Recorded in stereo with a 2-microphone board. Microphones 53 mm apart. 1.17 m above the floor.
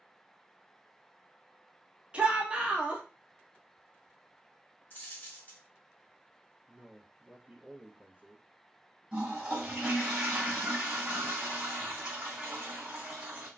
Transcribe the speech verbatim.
Come on! No, not the only country.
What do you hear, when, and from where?
2.1 s a shout: 20° right (ahead or behind), 0.7 m
4.9 s a dropped coin: 35° left (ahead or behind), 0.9 m
6.7 s a man speaking: 30° right (ahead or behind), 0.8 m
9.1 s a toilet flushing: 20° right (ahead or behind), 1.8 m